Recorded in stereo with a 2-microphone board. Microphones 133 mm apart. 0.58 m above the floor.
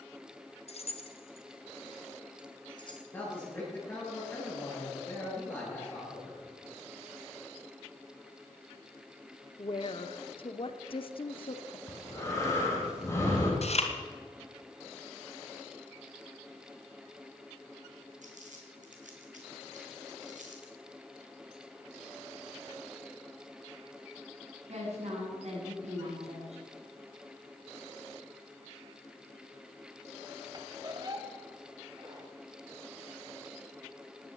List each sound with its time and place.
0.7 s keys jangling: 55° left (ahead or behind), 1.2 m; by 3.0 s 40° left (ahead or behind), 3 m
3.1 s a man speaking: 15° left (ahead or behind), 10 m
9.6 s a woman speaking: 45° left (ahead or behind), 1.0 m
11.9 s breathing: 20° left (ahead or behind), 4.5 m
13.6 s chewing: 60° left (ahead or behind), 2.0 m
18.2 s crumpling: 85° right, 3.5 m
24.7 s a woman speaking: 60° right (ahead or behind), 7 m
30.5 s a squeak: 30° right (ahead or behind), 2 m